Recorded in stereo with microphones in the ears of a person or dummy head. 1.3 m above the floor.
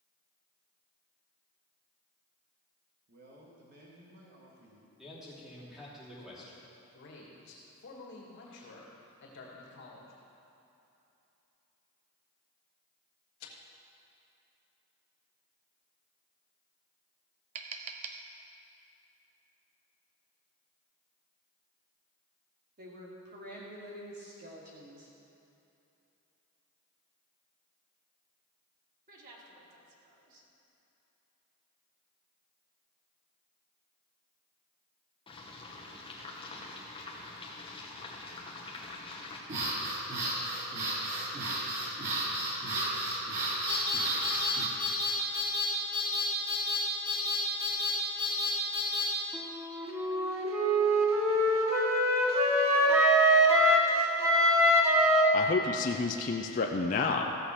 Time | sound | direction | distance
3.1 | a man speaking | 55° right (ahead or behind) | 1.7 m
5.0 | a man speaking | 5° right (ahead or behind) | 2.5 m
6.9 | a man speaking | 60° left (ahead or behind) | 2 m
13.4 | tearing paper | 85° left | 1.6 m
17.6 | tapping | 45° right (ahead or behind) | 0.7 m
22.8 | a woman speaking | 55° right (ahead or behind) | 2 m
29.1 | a woman speaking | 45° right (ahead or behind) | 2.5 m
35.3 | boiling | 25° left (ahead or behind) | 1.3 m
39.5 | breathing | 45° right (ahead or behind) | 3 m
43.7 | an alarm | 25° right (ahead or behind) | 3.5 m
49.3 | a flute | 15° right (ahead or behind) | 1.7 m
55.3 | a man speaking | 35° left (ahead or behind) | 0.6 m